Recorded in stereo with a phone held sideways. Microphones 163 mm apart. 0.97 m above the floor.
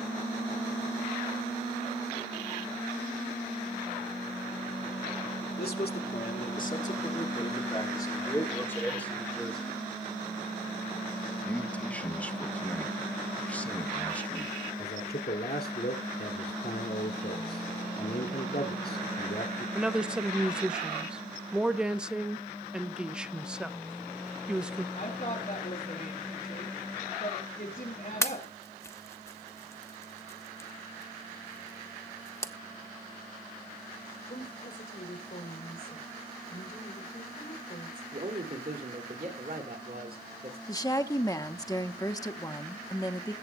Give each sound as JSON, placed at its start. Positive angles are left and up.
{"t": 5.6, "sound": "a man speaking", "side_deg": 75, "distance_m": 1.9}
{"t": 11.4, "sound": "a man speaking", "side_deg": 10, "distance_m": 0.8}
{"t": 14.8, "sound": "a man speaking", "side_deg": 80, "distance_m": 2.5}
{"t": 19.8, "sound": "a woman speaking", "side_deg": -5, "distance_m": 0.6}
{"t": 24.9, "sound": "a woman speaking", "side_deg": 45, "distance_m": 7.0}
{"t": 28.2, "sound": "a pop", "side_deg": 20, "distance_m": 1.0}
{"t": 34.3, "sound": "a woman speaking", "side_deg": 65, "distance_m": 3.0}
{"t": 38.1, "sound": "a man speaking", "side_deg": -65, "distance_m": 2.5}
{"t": 40.7, "sound": "a woman speaking", "side_deg": 20, "distance_m": 0.9}